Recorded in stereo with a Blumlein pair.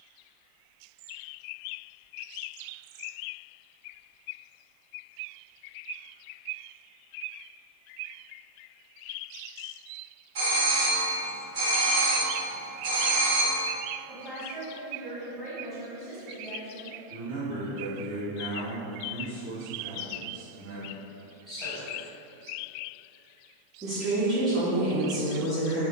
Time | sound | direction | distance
10.3 | a doorbell | 50° right | 1.0 m
14.1 | a woman speaking | 5° left | 1.6 m
17.1 | a man speaking | 50° right | 1.0 m
21.5 | a man speaking | 5° left | 1.5 m
23.8 | a woman speaking | 10° right | 1.0 m